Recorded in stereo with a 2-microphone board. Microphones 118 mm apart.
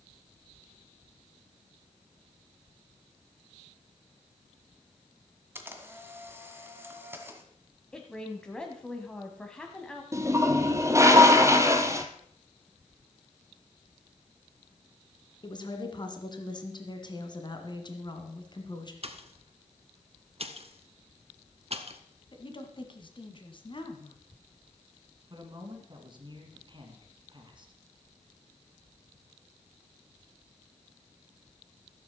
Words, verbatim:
It rained dreadfully hard for half an hour. It was hardly possible to listen to their tales of outrage and wrong with composure. But you don't think he's dangerous now? But a moment that was near to panic passed.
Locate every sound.
5.5 s a camera shutter: 20° right (ahead or behind), 1.5 m
7.9 s a woman speaking: 5° left (ahead or behind), 1.1 m
10.1 s a toilet flushing: 25° right (ahead or behind), 1.0 m
15.4 s a woman speaking: 35° left (ahead or behind), 1.9 m
19.0 s a pop: 55° right (ahead or behind), 1.0 m
22.3 s a woman speaking: 40° left (ahead or behind), 1.6 m
25.3 s a man speaking: 40° right (ahead or behind), 2 m